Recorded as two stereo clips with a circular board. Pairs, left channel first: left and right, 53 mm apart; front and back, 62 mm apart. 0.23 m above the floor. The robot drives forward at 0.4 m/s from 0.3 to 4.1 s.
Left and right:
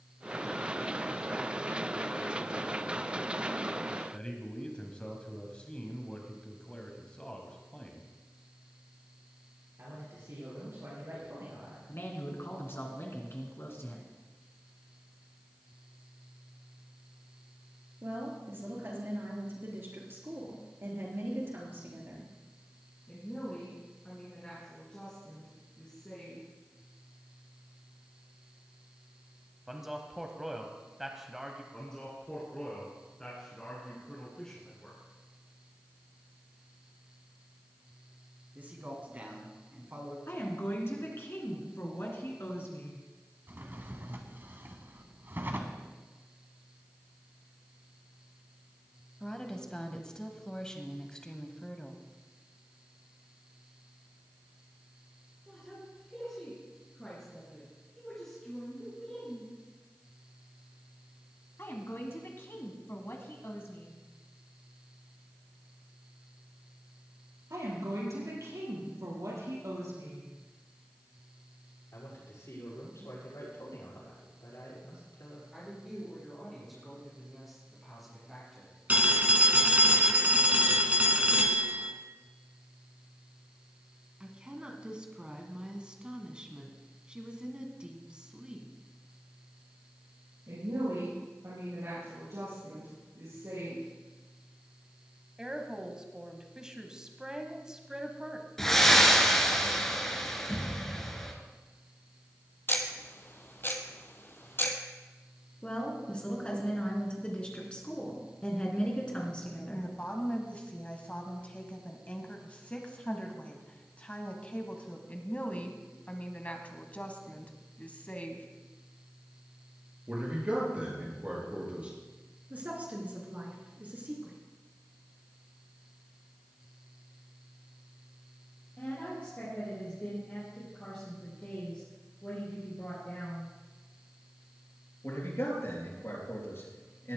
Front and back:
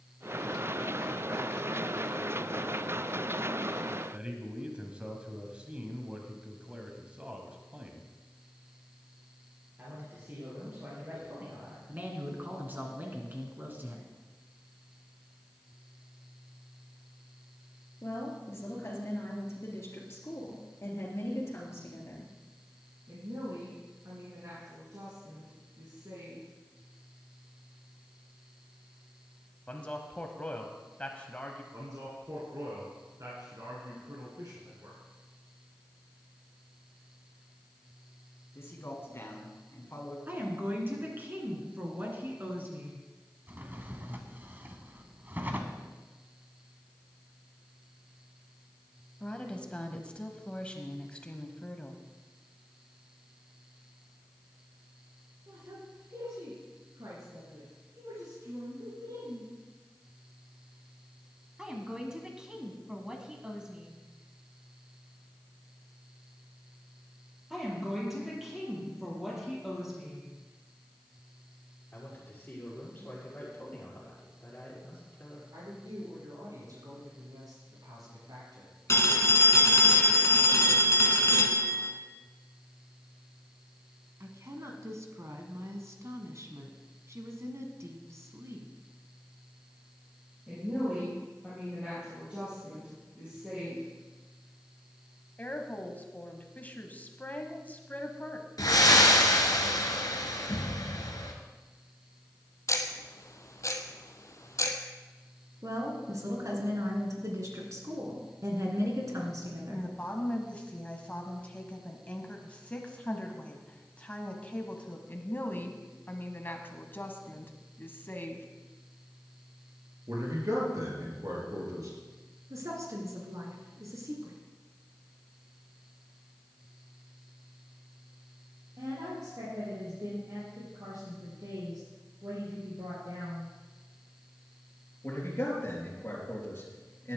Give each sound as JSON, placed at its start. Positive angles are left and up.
{"t": 4.1, "sound": "a man speaking", "azimuth_deg": 135, "distance_m": 1.2}
{"t": 9.8, "sound": "a man speaking", "azimuth_deg": -125, "distance_m": 4.0}
{"t": 11.9, "sound": "a man speaking", "azimuth_deg": 125, "distance_m": 2.0}
{"t": 18.0, "sound": "a woman speaking", "azimuth_deg": -45, "distance_m": 3.5}
{"t": 23.1, "sound": "a woman speaking", "azimuth_deg": 160, "distance_m": 3.0}
{"t": 29.7, "sound": "a man speaking", "azimuth_deg": -15, "distance_m": 1.0}
{"t": 31.7, "sound": "a man speaking", "azimuth_deg": 165, "distance_m": 2.5}
{"t": 38.5, "sound": "a man speaking", "azimuth_deg": -40, "distance_m": 2.5}
{"t": 40.3, "sound": "a woman speaking", "azimuth_deg": 125, "distance_m": 2.5}
{"t": 43.5, "sound": "a drawer", "azimuth_deg": -130, "distance_m": 1.0}
{"t": 49.2, "sound": "a woman speaking", "azimuth_deg": 35, "distance_m": 1.0}
{"t": 55.5, "sound": "a woman speaking", "azimuth_deg": 170, "distance_m": 3.5}
{"t": 61.6, "sound": "a woman speaking", "azimuth_deg": 105, "distance_m": 1.4}
{"t": 67.5, "sound": "a woman speaking", "azimuth_deg": -95, "distance_m": 5.0}
{"t": 71.9, "sound": "a man speaking", "azimuth_deg": 65, "distance_m": 6.5}
{"t": 75.5, "sound": "a man speaking", "azimuth_deg": 180, "distance_m": 6.0}
{"t": 78.9, "sound": "a phone ringing", "azimuth_deg": -35, "distance_m": 1.6}
{"t": 84.2, "sound": "a woman speaking", "azimuth_deg": -160, "distance_m": 1.5}
{"t": 90.5, "sound": "a woman speaking", "azimuth_deg": -110, "distance_m": 5.5}
{"t": 95.4, "sound": "a woman speaking", "azimuth_deg": -25, "distance_m": 1.2}
{"t": 98.6, "sound": "breathing", "azimuth_deg": 5, "distance_m": 1.6}
{"t": 102.7, "sound": "ticking", "azimuth_deg": 40, "distance_m": 1.1}
{"t": 105.6, "sound": "a woman speaking", "azimuth_deg": 160, "distance_m": 2.5}
{"t": 109.7, "sound": "a woman speaking", "azimuth_deg": 50, "distance_m": 1.3}
{"t": 115.1, "sound": "a woman speaking", "azimuth_deg": 40, "distance_m": 1.2}
{"t": 120.1, "sound": "a man speaking", "azimuth_deg": -155, "distance_m": 4.5}
{"t": 122.5, "sound": "a woman speaking", "azimuth_deg": -150, "distance_m": 2.5}
{"t": 128.8, "sound": "a woman speaking", "azimuth_deg": 150, "distance_m": 5.0}
{"t": 135.0, "sound": "a man speaking", "azimuth_deg": 55, "distance_m": 4.0}